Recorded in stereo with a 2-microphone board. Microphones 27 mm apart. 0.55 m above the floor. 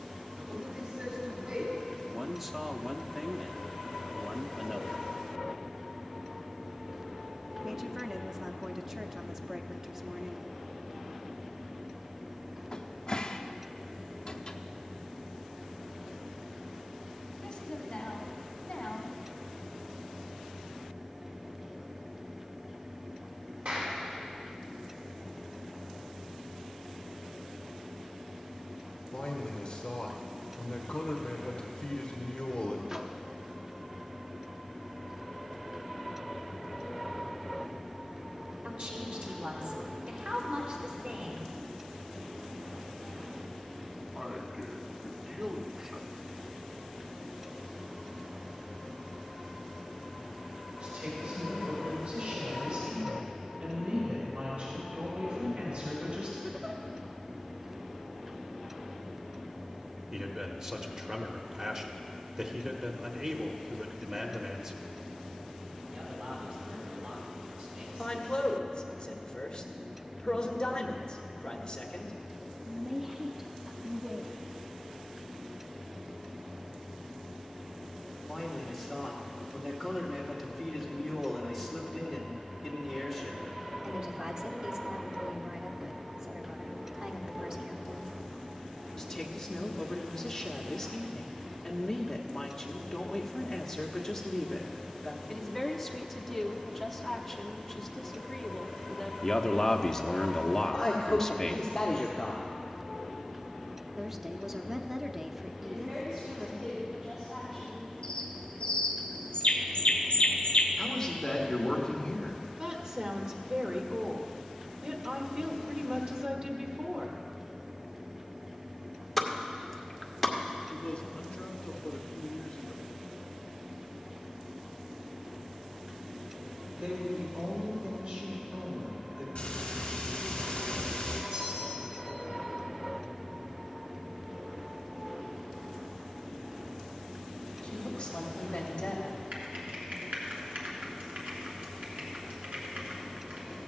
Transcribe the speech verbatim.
One saw one thing and one another. Major Vernon was not going to church on this bright winter's morning. This isn't now. Now. Finally I saw it, when that colored man went to feed his mule and... How changed he was, and how much the same. I did the delusion. Take this notebook that was a share this evening, and name it. Mind you, don't wait for an answer, but just... He had been in such a tremor of passion that he had been unable to demand an answer. Fine clothes, said the first. Pearls and diamonds, cried the second. May hate and wait. Finally I saw it, when that colored man went to feed his mule, and I slipped in and hid in the airship. And there's a five cent piece in that one for you to ride up with, said her mother, tying up the purse carefully. Just take this note over to Missus Shadd this evening, and leave it, mind you. Don't wait for an answer, but just leave it. It is very sweet to do a just action which is disagreeable for them. The other lobbies learned a lot I from Spain. That is your thought. Thursday was a red letter day for Edith. Very sweet to do a just action. How is it that you're working here? That sounds very old. Yet I feel pretty much as I did before. It was undressed up but a few years ago. They were the only one she owned. He looks like the vendetta.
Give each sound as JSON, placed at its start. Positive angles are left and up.
{"t": 0.4, "sound": "a man speaking", "side_deg": -65, "distance_m": 3.5}
{"t": 2.1, "sound": "a man speaking", "side_deg": -20, "distance_m": 0.7}
{"t": 7.6, "sound": "a woman speaking", "side_deg": -20, "distance_m": 0.6}
{"t": 12.7, "sound": "a cupboard door", "side_deg": 35, "distance_m": 0.6}
{"t": 17.4, "sound": "a woman speaking", "side_deg": 45, "distance_m": 1.7}
{"t": 23.6, "sound": "a clap", "side_deg": -80, "distance_m": 4.5}
{"t": 29.1, "sound": "a man speaking", "side_deg": 45, "distance_m": 1.4}
{"t": 32.9, "sound": "a microwave", "side_deg": -25, "distance_m": 0.6}
{"t": 38.6, "sound": "a woman speaking", "side_deg": -70, "distance_m": 3.0}
{"t": 44.1, "sound": "a man speaking", "side_deg": -30, "distance_m": 1.5}
{"t": 50.8, "sound": "a woman speaking", "side_deg": -70, "distance_m": 4.0}
{"t": 56.4, "sound": "a giggle", "side_deg": -15, "distance_m": 1.3}
{"t": 60.1, "sound": "a man speaking", "side_deg": -35, "distance_m": 1.2}
{"t": 65.9, "sound": "a man speaking", "side_deg": -65, "distance_m": 4.0}
{"t": 68.0, "sound": "a man speaking", "side_deg": 30, "distance_m": 1.3}
{"t": 72.7, "sound": "a woman speaking", "side_deg": -20, "distance_m": 0.8}
{"t": 78.3, "sound": "a man speaking", "side_deg": -5, "distance_m": 2.0}
{"t": 83.8, "sound": "a woman speaking", "side_deg": -40, "distance_m": 1.0}
{"t": 89.0, "sound": "a woman speaking", "side_deg": 15, "distance_m": 1.3}
{"t": 95.3, "sound": "a woman speaking", "side_deg": 0, "distance_m": 0.9}
{"t": 99.2, "sound": "a man speaking", "side_deg": 15, "distance_m": 0.7}
{"t": 100.6, "sound": "a man speaking", "side_deg": 30, "distance_m": 1.2}
{"t": 104.0, "sound": "a woman speaking", "side_deg": -20, "distance_m": 0.6}
{"t": 105.6, "sound": "a woman speaking", "side_deg": -25, "distance_m": 3.0}
{"t": 108.0, "sound": "a bird", "side_deg": 45, "distance_m": 1.0}
{"t": 110.8, "sound": "a man speaking", "side_deg": 15, "distance_m": 1.8}
{"t": 112.6, "sound": "a woman speaking", "side_deg": -45, "distance_m": 1.4}
{"t": 119.2, "sound": "a pop", "side_deg": 5, "distance_m": 0.9}
{"t": 120.7, "sound": "a man speaking", "side_deg": 45, "distance_m": 1.6}
{"t": 126.8, "sound": "a woman speaking", "side_deg": -70, "distance_m": 5.0}
{"t": 129.3, "sound": "frying", "side_deg": 55, "distance_m": 3.0}
{"t": 131.3, "sound": "a bell", "side_deg": -80, "distance_m": 4.5}
{"t": 137.6, "sound": "a woman speaking", "side_deg": 45, "distance_m": 2.5}
{"t": 139.3, "sound": "typing on a keyboard", "side_deg": -80, "distance_m": 2.0}